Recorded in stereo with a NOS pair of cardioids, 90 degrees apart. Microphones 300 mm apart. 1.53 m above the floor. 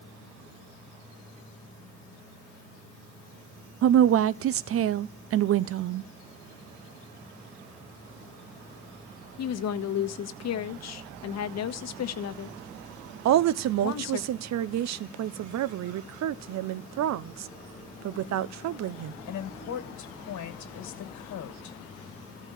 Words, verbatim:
Homer wagged his tail and went on. He was going to lose his peerage and had no suspicion of it. All the tumultuous interrogation points of reverie recurred to him in throngs, but without troubling him. An important point is the coat.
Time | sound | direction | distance
3.8 | a woman speaking | 50° right | 0.5 m
9.4 | a woman speaking | 60° left | 1.3 m
13.2 | a woman speaking | 65° right | 0.7 m
19.3 | a woman speaking | 70° left | 2.0 m